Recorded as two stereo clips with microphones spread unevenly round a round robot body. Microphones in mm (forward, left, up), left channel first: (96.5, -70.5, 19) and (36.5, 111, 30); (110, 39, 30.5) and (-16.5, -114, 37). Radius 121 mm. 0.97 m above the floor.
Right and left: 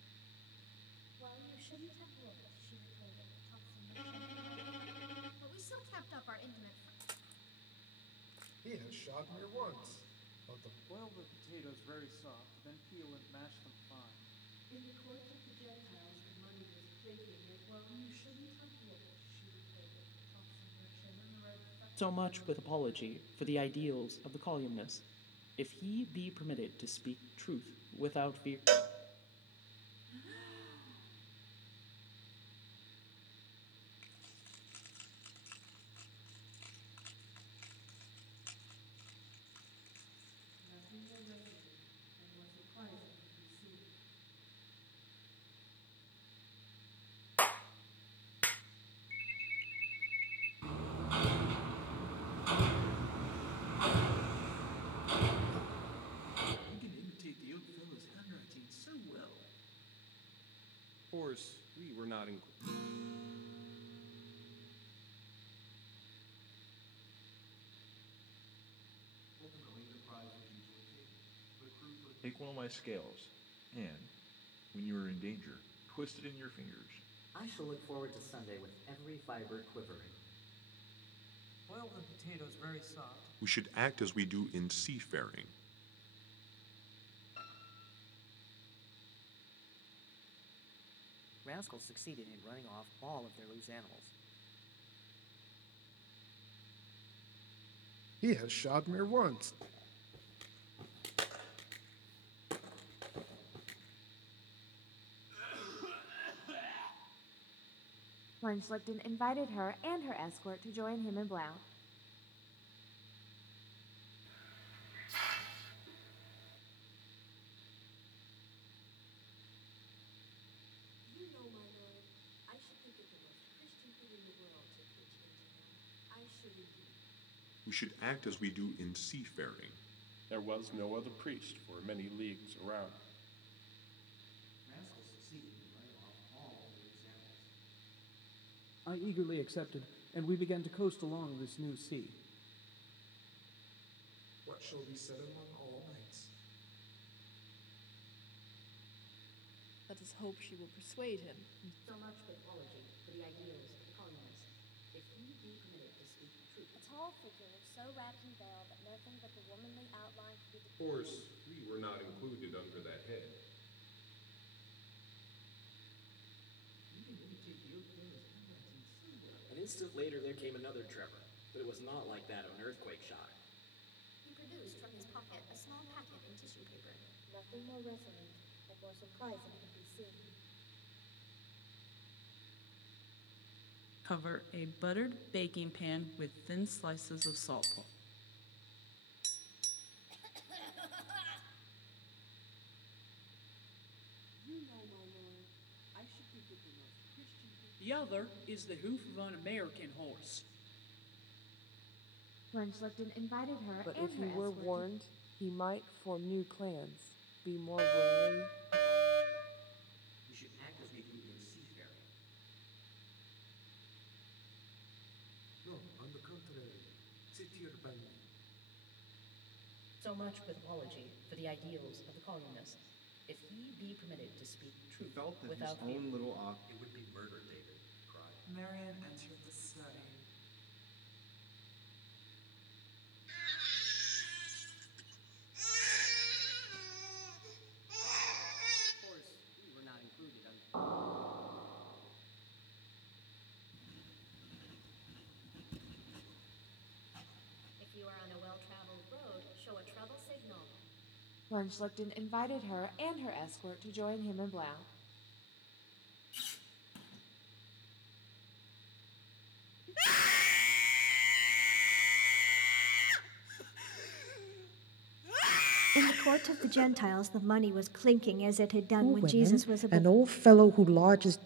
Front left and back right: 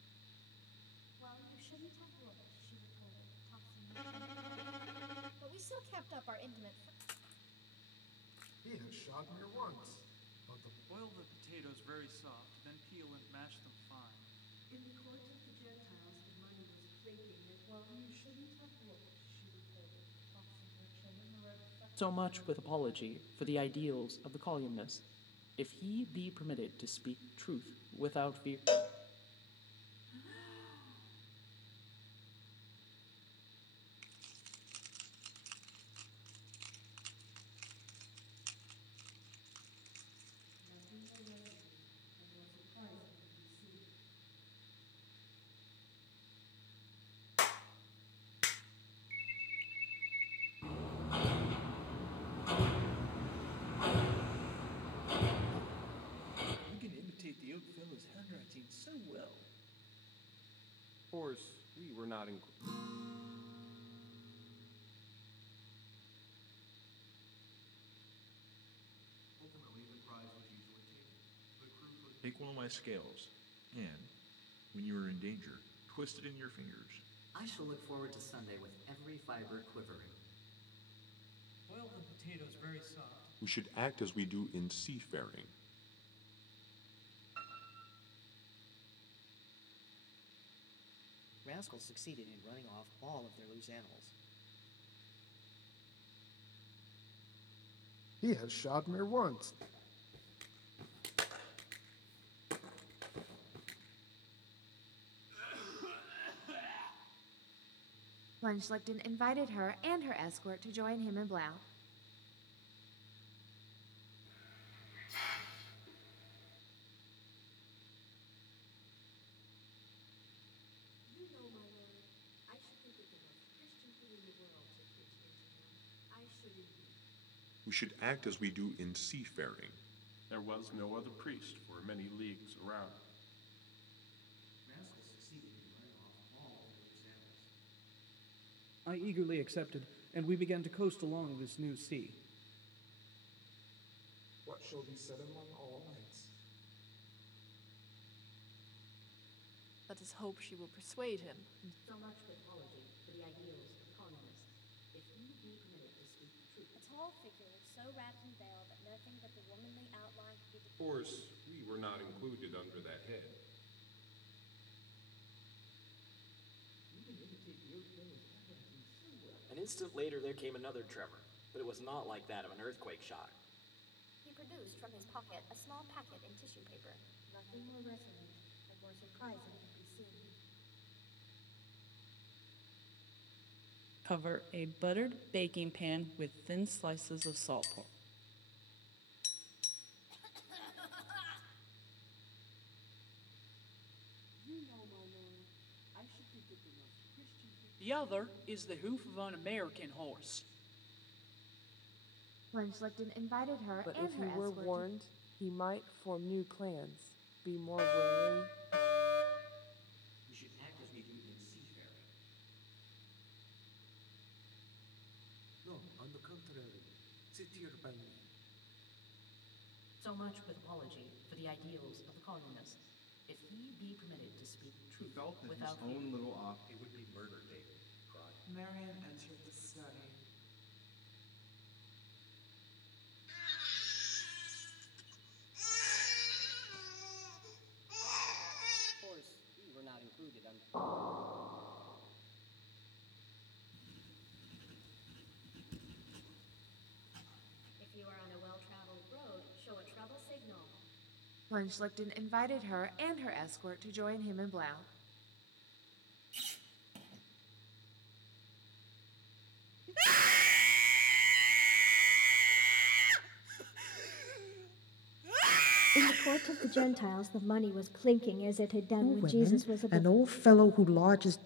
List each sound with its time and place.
1.2 s a woman speaking: 70° left, 4.5 m; by 4.9 s 90° left, 6.5 m
3.9 s a violin: 25° right, 1.9 m
5.4 s a woman speaking: 70° right, 1.5 m
7.0 s crushing: 40° left, 1.8 m
8.6 s a man speaking: 60° left, 4.5 m
10.9 s a man speaking: 145° right, 1.5 m
14.7 s a woman speaking: 170° right, 8 m
17.6 s a woman speaking: 165° left, 6 m
22.0 s a woman speaking: 15° right, 0.9 m
28.7 s a cowbell: 115° left, 0.7 m
30.1 s a gasp: 80° left, 3 m
34.0 s keys jangling: 155° right, 1.3 m
40.6 s a woman speaking: 170° left, 10 m
47.4 s a clap: 10° left, 0.6 m
49.1 s an alarm: straight ahead, 3.5 m
50.6 s hammering: 130° left, 4.5 m
56.6 s a man speaking: 85° right, 2.5 m
61.1 s a man speaking: 150° left, 0.8 m
62.6 s a guitar: 155° left, 2.0 m
69.4 s a man speaking: 155° right, 7.5 m
72.2 s a man speaking: 160° right, 1.1 m
77.3 s a man speaking: 155° right, 2.5 m
81.7 s a man speaking: 5° left, 4.5 m
83.4 s a man speaking: 115° left, 0.7 m
87.4 s a piano: 140° right, 5.5 m
91.5 s a man speaking: 5° left, 1.3 m
98.2 s a man speaking: 110° left, 0.6 m
99.6 s a clap: straight behind, 2.5 m
105.3 s a cough: 170° left, 1.9 m
108.4 s a woman speaking: 145° right, 0.5 m
114.2 s a hiss: 105° left, 2 m
121.0 s a woman speaking: 100° left, 3.5 m
127.7 s a man speaking: 100° right, 1.1 m
130.3 s a man speaking: 55° left, 1.9 m
134.7 s a man speaking: 170° right, 8.5 m
138.9 s a man speaking: 120° right, 0.8 m
144.5 s a woman speaking: 150° left, 3.5 m
149.9 s a woman speaking: 40° right, 0.9 m
151.8 s a woman speaking: 95° left, 3.5 m
156.8 s a woman speaking: 5° right, 2 m
160.8 s a man speaking: 115° right, 3 m
166.9 s a man speaking: 125° left, 4 m
169.5 s a man speaking: 40° right, 2.5 m
174.2 s a woman speaking: 45° right, 2.5 m
177.3 s a woman speaking: 45° left, 5 m
184.1 s a woman speaking: 80° right, 0.8 m
187.2 s tapping: 35° left, 2.5 m
190.1 s a cough: 60° left, 5.5 m
194.4 s a woman speaking: 170° left, 2.0 m
197.8 s a woman speaking: 35° right, 1.8 m
202.5 s a woman speaking: 110° right, 0.9 m
203.8 s a woman speaking: 15° right, 0.6 m
207.8 s a fire alarm: 100° left, 9 m
210.3 s a man speaking: 165° left, 10 m
215.6 s a man speaking: 110° right, 2.5 m
220.0 s a woman speaking: 65° left, 5.5 m
225.0 s a man speaking: 80° left, 1.3 m
226.7 s a man speaking: 110° left, 5 m
228.5 s a woman speaking: 145° left, 8.5 m
233.3 s a baby crying: 80° left, 5.5 m
239.0 s a man speaking: 65° right, 1.8 m
240.7 s an explosion: 115° left, 6 m
243.7 s writing: 170° right, 5.5 m
247.8 s a woman speaking: 100° left, 4.5 m
251.5 s a woman speaking: 125° right, 0.9 m
256.3 s a squeak: 75° right, 1.6 m
259.9 s a scream: 95° right, 0.9 m
265.9 s a woman speaking: 125° left, 0.7 m
269.0 s a woman speaking: 65° left, 0.7 m